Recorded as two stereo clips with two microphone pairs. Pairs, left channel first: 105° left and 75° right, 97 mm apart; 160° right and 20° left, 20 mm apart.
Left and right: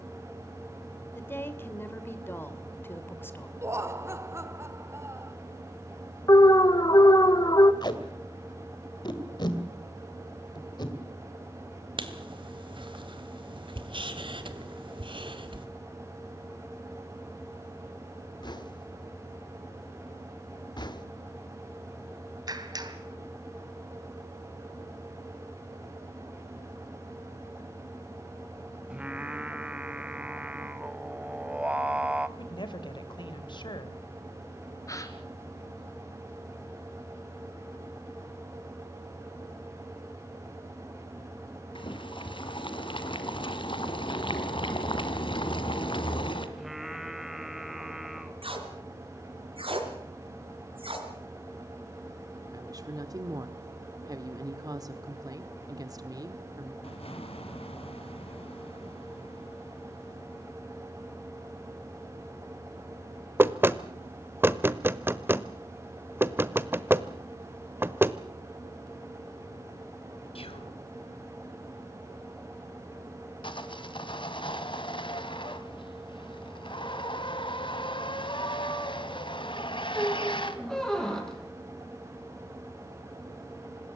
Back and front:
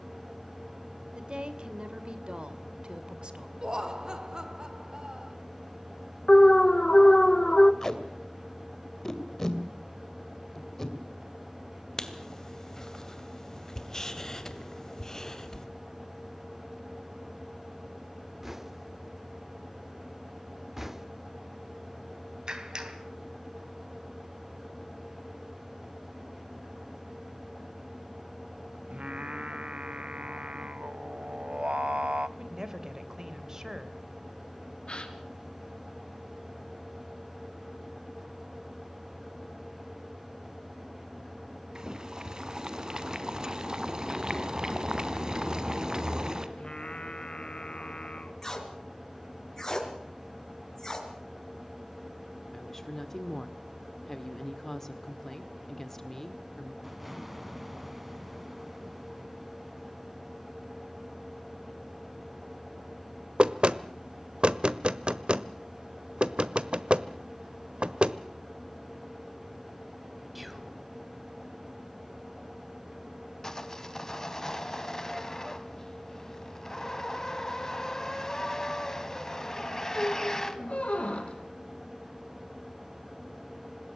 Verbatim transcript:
The day can never be dull to a bookstall. For nothing more. Have you any cause of complaint against me or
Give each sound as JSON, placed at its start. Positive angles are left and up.
{"t": 1.1, "sound": "a woman speaking", "azimuth_deg": 45, "distance_m": 2.0}
{"t": 3.6, "sound": "laughter", "azimuth_deg": -20, "distance_m": 1.8}
{"t": 6.3, "sound": "an alarm", "azimuth_deg": 150, "distance_m": 1.2}
{"t": 7.8, "sound": "tape being pulled", "azimuth_deg": 140, "distance_m": 2.5}
{"t": 12.0, "sound": "writing", "azimuth_deg": -100, "distance_m": 2.5}
{"t": 18.4, "sound": "knocking", "azimuth_deg": 95, "distance_m": 0.8}
{"t": 22.5, "sound": "a clap", "azimuth_deg": -30, "distance_m": 3.0}
{"t": 28.9, "sound": "singing", "azimuth_deg": 5, "distance_m": 0.9}
{"t": 32.4, "sound": "a woman speaking", "azimuth_deg": 80, "distance_m": 2.5}
{"t": 34.9, "sound": "a gasp", "azimuth_deg": 160, "distance_m": 2.5}
{"t": 41.8, "sound": "boiling", "azimuth_deg": 75, "distance_m": 2.0}
{"t": 46.6, "sound": "singing", "azimuth_deg": -160, "distance_m": 1.7}
{"t": 48.4, "sound": "tape being pulled", "azimuth_deg": -95, "distance_m": 3.5}
{"t": 52.5, "sound": "a woman speaking", "azimuth_deg": -95, "distance_m": 1.3}
{"t": 56.8, "sound": "an explosion", "azimuth_deg": 105, "distance_m": 2.0}
{"t": 63.4, "sound": "knocking", "azimuth_deg": -5, "distance_m": 1.0}
{"t": 70.3, "sound": "whispering", "azimuth_deg": 105, "distance_m": 2.5}
{"t": 73.4, "sound": "sawing", "azimuth_deg": 135, "distance_m": 1.7}
{"t": 80.0, "sound": "a squeak", "azimuth_deg": -170, "distance_m": 4.0}